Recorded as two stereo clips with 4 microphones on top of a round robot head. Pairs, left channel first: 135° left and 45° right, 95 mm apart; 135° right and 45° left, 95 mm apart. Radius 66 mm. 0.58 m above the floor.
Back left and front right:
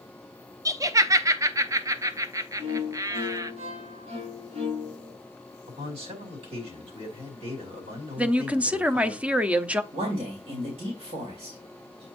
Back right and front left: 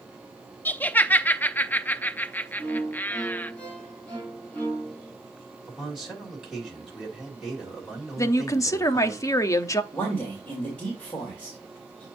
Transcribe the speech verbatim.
On several occasions, we have had data of unknown. Then you consider my theory of jo- One day, in the deep forest,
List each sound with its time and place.
0.7 s laughter: 75° right, 0.7 m
2.6 s a violin: 55° right, 5 m
5.7 s a man speaking: 40° right, 3 m
8.2 s a woman speaking: 110° right, 0.6 m
9.9 s a man speaking: 60° right, 3 m